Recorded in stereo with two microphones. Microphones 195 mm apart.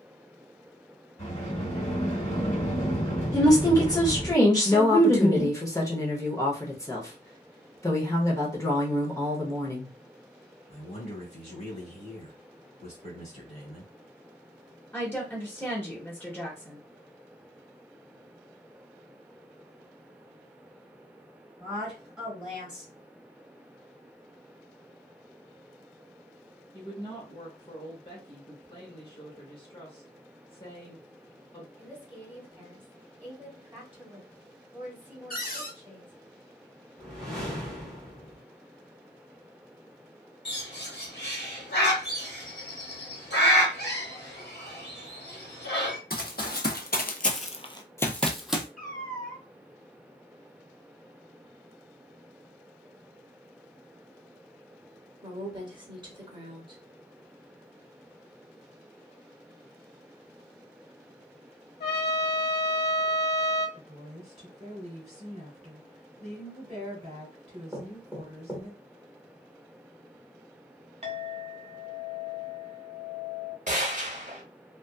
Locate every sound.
1.2 s a sliding door: 35° left (ahead or behind), 1.8 m
3.3 s a woman speaking: 20° left (ahead or behind), 1.0 m
4.7 s a woman speaking: 15° left (ahead or behind), 0.8 m
10.7 s a man speaking: 35° left (ahead or behind), 1.8 m
14.9 s a woman speaking: 10° left (ahead or behind), 0.9 m
21.6 s a woman speaking: 10° right (ahead or behind), 2.0 m
26.7 s a woman speaking: 25° left (ahead or behind), 0.9 m
31.8 s a woman speaking: 10° right (ahead or behind), 1.6 m
35.3 s a cupboard door: 55° left (ahead or behind), 0.7 m
37.0 s a whoosh: 5° left (ahead or behind), 1.1 m
40.5 s a bird: 65° left (ahead or behind), 1.0 m
46.1 s running footsteps: 55° left (ahead or behind), 0.9 m; by 48.7 s 5° right (ahead or behind), 0.8 m
48.8 s a cat meowing: 50° left (ahead or behind), 1.0 m
55.2 s a woman speaking: 25° right (ahead or behind), 0.9 m
61.8 s a trumpet: 60° left (ahead or behind), 0.8 m
63.8 s a woman speaking: 35° right (ahead or behind), 1.4 m
67.7 s knocking: 5° right (ahead or behind), 1.2 m
71.0 s a clink: 35° right (ahead or behind), 0.8 m
73.7 s a gunshot: 45° right (ahead or behind), 0.7 m